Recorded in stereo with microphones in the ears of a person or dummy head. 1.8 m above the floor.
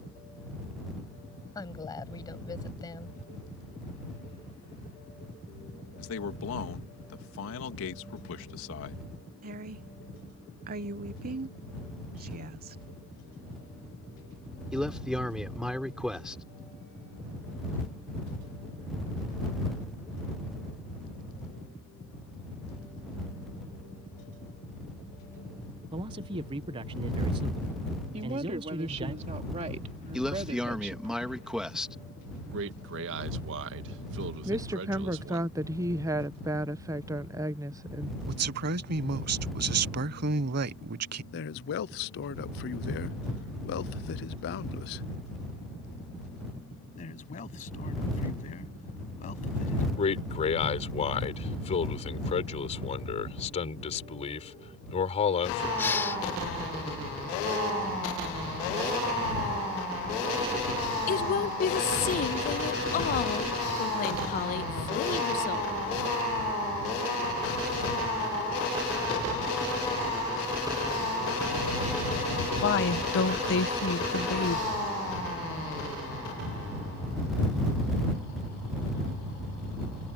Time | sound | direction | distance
1.6 | a woman speaking | 20° left (ahead or behind) | ?
6.0 | a man speaking | 80° left | ?
9.4 | a woman speaking | 50° right (ahead or behind) | ?
14.7 | a man speaking | centre (ahead or behind) | ?
25.9 | a man speaking | 25° right (ahead or behind) | ?
28.1 | a woman speaking | 40° right (ahead or behind) | ?
30.1 | a man speaking | centre (ahead or behind) | ?
32.5 | a man speaking | 75° right (ahead or behind) | ?
34.5 | a woman speaking | 15° right (ahead or behind) | ?
38.2 | a man speaking | 55° right (ahead or behind) | ?
41.3 | a man speaking | 60° left (ahead or behind) | ?
47.0 | a man speaking | 40° left (ahead or behind) | ?
50.0 | a man speaking | 35° left (ahead or behind) | ?
55.8 | breathing | 15° left (ahead or behind) | ?
61.1 | a woman speaking | 50° left (ahead or behind) | ?
72.6 | a woman speaking | 70° left (ahead or behind) | ?